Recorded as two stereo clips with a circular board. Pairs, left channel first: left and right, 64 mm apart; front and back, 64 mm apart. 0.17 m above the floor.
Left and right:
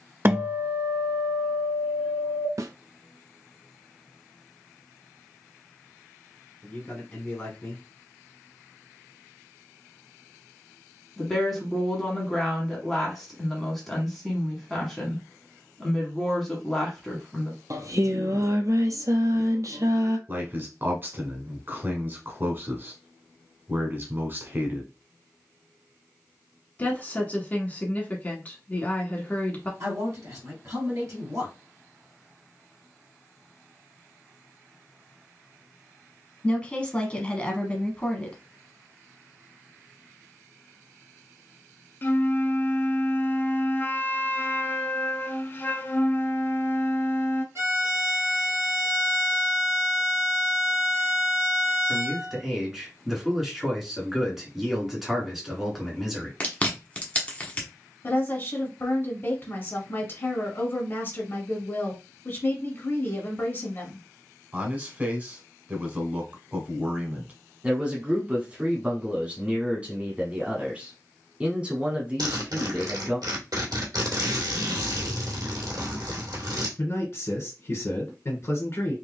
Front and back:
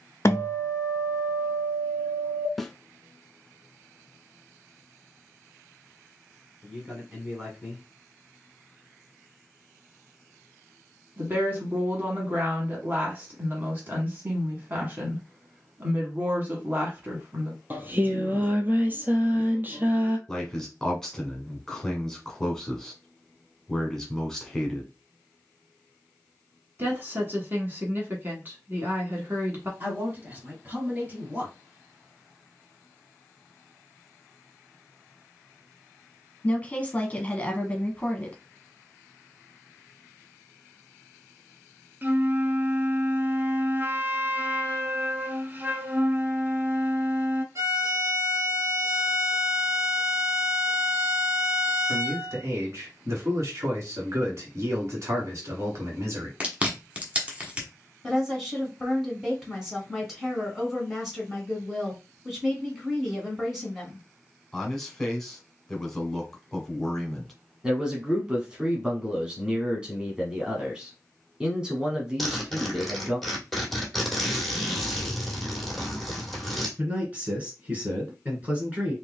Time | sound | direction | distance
0.2 | a guitar | 40° right | 0.6 m
2.6 | a snare drum | 85° right | 0.5 m
6.6 | a man speaking | 125° left | 1.3 m
11.2 | a woman speaking | 175° left | 1.4 m
17.7 | singing | 120° right | 0.7 m
20.3 | a man speaking | 75° right | 1.1 m
26.8 | a woman speaking | 140° left | 1.5 m
29.8 | a man speaking | 120° right | 2.5 m
36.4 | a woman speaking | 40° left | 1.1 m
42.0 | a flute | 135° left | 0.6 m
47.5 | a violin | 135° right | 1.3 m
51.9 | a man speaking | 170° right | 1.7 m
56.4 | chewing | 135° left | 1.1 m
58.0 | a woman speaking | 100° left | 1.5 m
64.5 | a man speaking | 75° right | 1.3 m
67.6 | a man speaking | 125° right | 1.2 m
72.2 | a zipper | 85° right | 1.6 m
76.8 | a man speaking | 120° left | 1.9 m